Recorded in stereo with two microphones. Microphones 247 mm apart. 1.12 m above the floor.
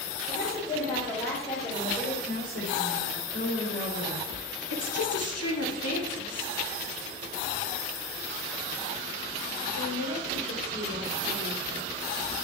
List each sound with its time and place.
0.3 s a woman speaking: 20° left (ahead or behind), 3.5 m
2.3 s a woman speaking: 60° left (ahead or behind), 4.5 m
4.7 s a woman speaking: 75° left (ahead or behind), 2.5 m
9.8 s a woman speaking: 65° left (ahead or behind), 4.5 m